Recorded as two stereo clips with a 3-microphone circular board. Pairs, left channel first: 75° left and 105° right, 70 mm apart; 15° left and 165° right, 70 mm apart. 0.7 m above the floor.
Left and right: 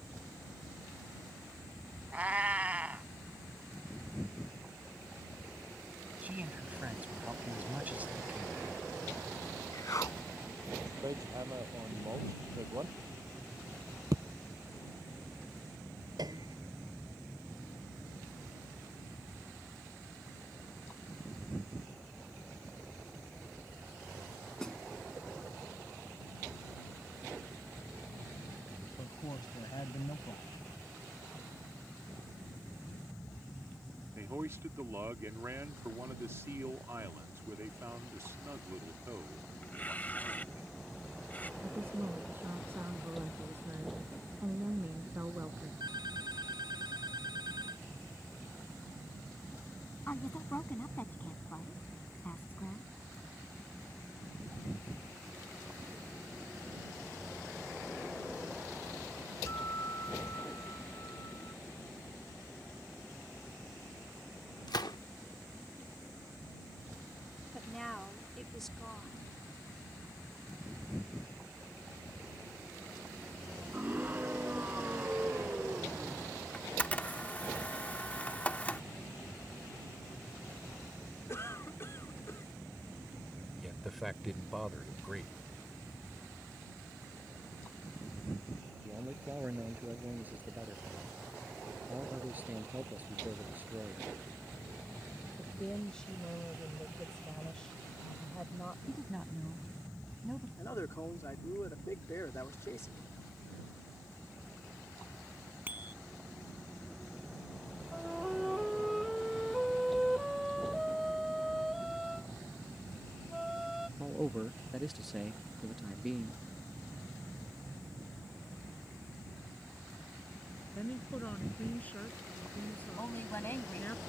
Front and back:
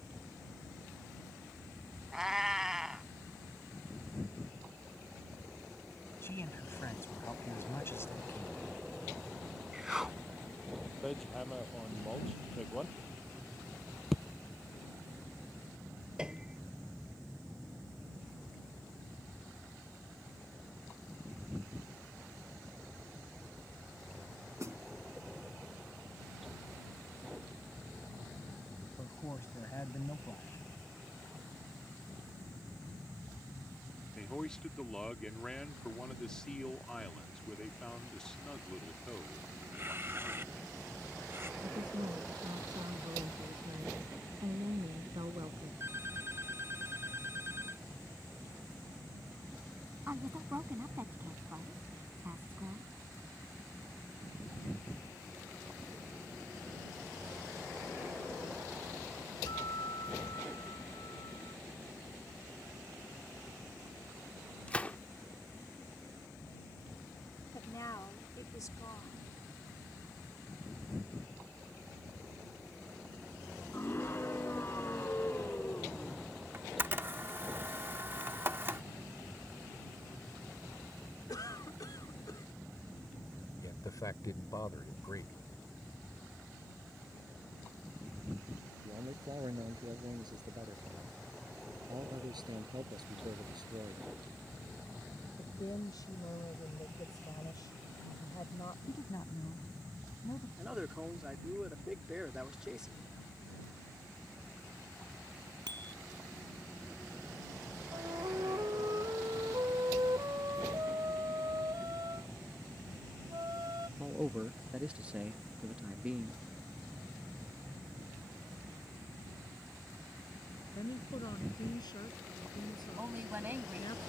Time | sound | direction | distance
2.1 | a cat meowing | 100° right | ?
6.2 | a man speaking | 40° right | ?
9.7 | a whoosh | 115° left | ?
11.0 | hammering | 70° right | ?
16.2 | a piano | 90° right | ?
24.6 | a snare drum | 155° left | ?
29.0 | a man speaking | 65° left | ?
34.1 | a man speaking | 65° right | ?
39.6 | tearing paper | 140° left | ?
41.6 | a woman speaking | 165° right | ?
45.8 | a phone ringing | 110° right | ?
50.1 | a woman speaking | 135° left | ?
59.5 | a guitar | 30° left | ?
64.7 | a gunshot | 85° left | ?
67.5 | a woman speaking | 10° right | ?
73.7 | a scream | 40° right | ?
76.5 | a camera shutter | 140° left | ?
81.3 | a cough | 30° left | ?
83.6 | a man speaking | 15° right | ?
88.8 | a man speaking | 170° right | ?
95.4 | a woman speaking | 5° right | ?
98.9 | a woman speaking | 15° right | ?
100.6 | a man speaking | 115° left | ?
105.7 | a bicycle bell | 170° right | ?
107.9 | a flute | 165° left | ?
114.0 | a man speaking | 175° left | ?
120.8 | a woman speaking | 5° left | ?
123.0 | a woman speaking | 135° left | ?